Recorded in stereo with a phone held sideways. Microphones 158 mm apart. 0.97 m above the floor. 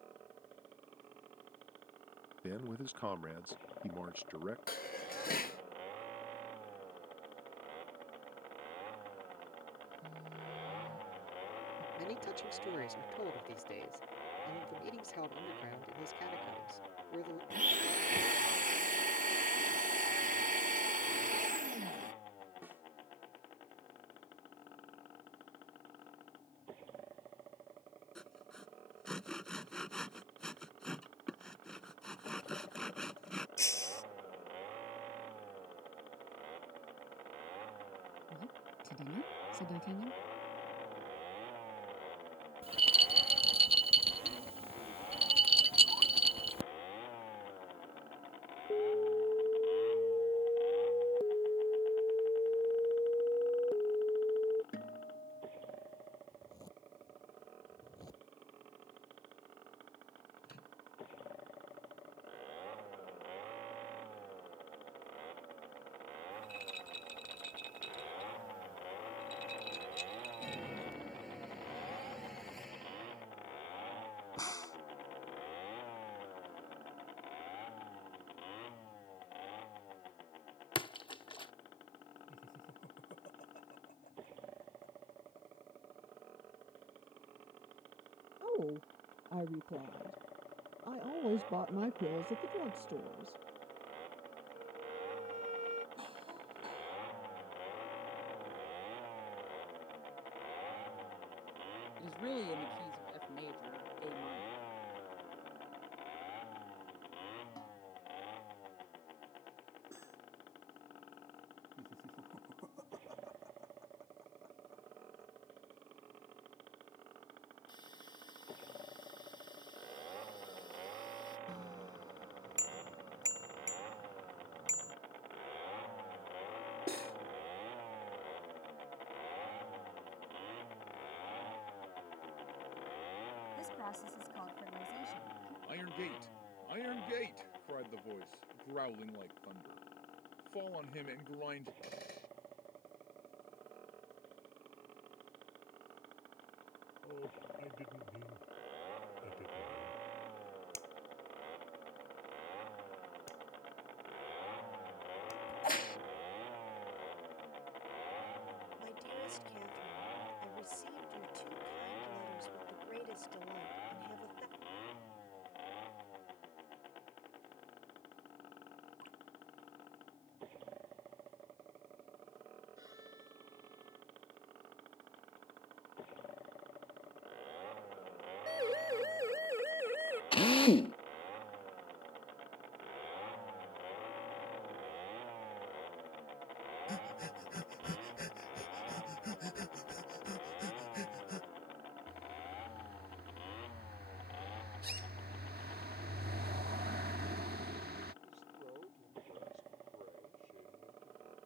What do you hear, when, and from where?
2.4 s a man speaking: 10° right (ahead or behind)
4.7 s dishes clattering: 70° left (ahead or behind)
9.8 s a phone buzzing: 30° left (ahead or behind)
11.9 s a man speaking: 70° left (ahead or behind)
17.5 s a blender: 55° right (ahead or behind)
22.6 s a snare drum: 15° right (ahead or behind)
28.1 s sawing: 5° left (ahead or behind)
33.6 s breaking glass: 20° left (ahead or behind)
38.3 s a woman speaking: 65° left (ahead or behind)
42.6 s a rattle: 35° right (ahead or behind)
48.7 s an alarm: 30° left (ahead or behind)
54.7 s a guitar: 65° left (ahead or behind)
56.3 s a zipper: 25° left (ahead or behind)
60.4 s a microwave: 80° left
66.3 s a rattle: 60° left (ahead or behind)
70.4 s a chime: centre (ahead or behind)
74.4 s a crack: 20° left (ahead or behind)
80.8 s a splash: 30° left (ahead or behind)
82.3 s laughter: 60° left (ahead or behind)
88.4 s a woman speaking: 40° right (ahead or behind)
94.5 s a flute: 50° right (ahead or behind)
96.0 s a cough: 35° right (ahead or behind)
102.0 s a woman speaking: 25° left (ahead or behind)
107.6 s a snare drum: 25° left (ahead or behind)
109.9 s cutlery clinking: 15° right (ahead or behind)
111.8 s laughter: 20° right (ahead or behind)
117.7 s a hiss: 30° left (ahead or behind)
121.5 s a bicycle bell: 25° right (ahead or behind)
126.9 s cutlery clinking: 70° right (ahead or behind)
133.6 s a woman speaking: 20° left (ahead or behind)
135.7 s a man speaking: 70° left (ahead or behind)
141.8 s a gunshot: 85° left
147.0 s a man speaking: 70° left (ahead or behind)
150.7 s a finger snap: 20° left (ahead or behind)
155.5 s a crack: 60° left (ahead or behind)
158.8 s a woman speaking: 65° left (ahead or behind)
169.0 s dripping: 55° left (ahead or behind)
172.8 s a violin: 20° right (ahead or behind)
178.5 s a siren: 25° right (ahead or behind); by 180.2 s 15° right (ahead or behind)
180.3 s a drill: 35° left (ahead or behind)
186.9 s breathing: 65° left (ahead or behind)
192.1 s a bird: 85° right
198.2 s a man speaking: 45° right (ahead or behind)